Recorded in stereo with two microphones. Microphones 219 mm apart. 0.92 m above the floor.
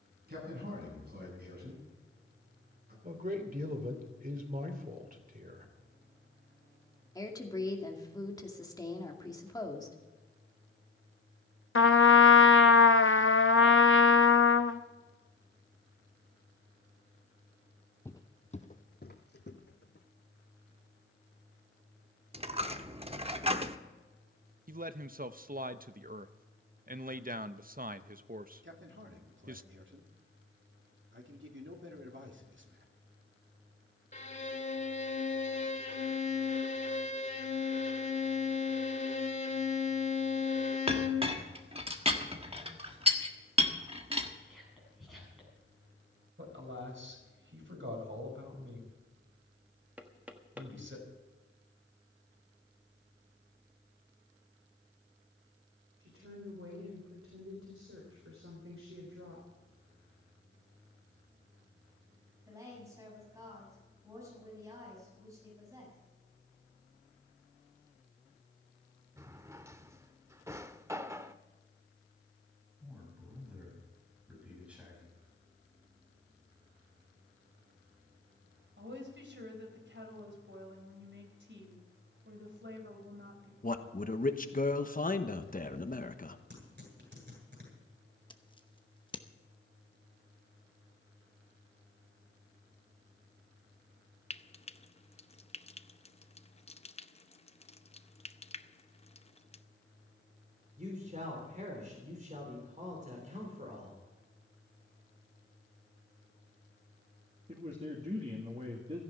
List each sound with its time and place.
0.3 s a man speaking: 45° right (ahead or behind), 9 m
3.0 s a man speaking: 40° right (ahead or behind), 2.5 m
7.2 s a woman speaking: 15° left (ahead or behind), 2.5 m
11.8 s a trumpet: 65° left (ahead or behind), 0.7 m
18.1 s footsteps: 10° left (ahead or behind), 1.0 m; by 20.1 s 60° left (ahead or behind), 2.5 m
22.3 s a dropped coin: 25° right (ahead or behind), 0.8 m
24.7 s a man speaking: 40° right (ahead or behind), 0.6 m
28.6 s a man speaking: 60° right (ahead or behind), 2.5 m
34.1 s a violin: 35° left (ahead or behind), 1.8 m
40.9 s a clink: 25° right (ahead or behind), 1.4 m
44.4 s whispering: centre (ahead or behind), 8 m
46.4 s a man speaking: 60° right (ahead or behind), 4.5 m
50.0 s knocking: 5° right (ahead or behind), 1.4 m
56.0 s a woman speaking: 75° right (ahead or behind), 3.5 m
62.5 s a woman speaking: 15° right (ahead or behind), 6.5 m
69.2 s a drawer: 15° right (ahead or behind), 0.7 m
72.8 s a man speaking: 5° right (ahead or behind), 6.5 m
78.8 s a woman speaking: 60° right (ahead or behind), 4 m
83.6 s a man speaking: 40° left (ahead or behind), 1.1 m
86.5 s tearing paper: 50° right (ahead or behind), 9.5 m
88.3 s scissors: 20° left (ahead or behind), 0.9 m
94.3 s frying: 30° left (ahead or behind), 0.5 m
100.8 s a man speaking: 35° right (ahead or behind), 3.5 m
107.5 s a man speaking: 30° right (ahead or behind), 2.0 m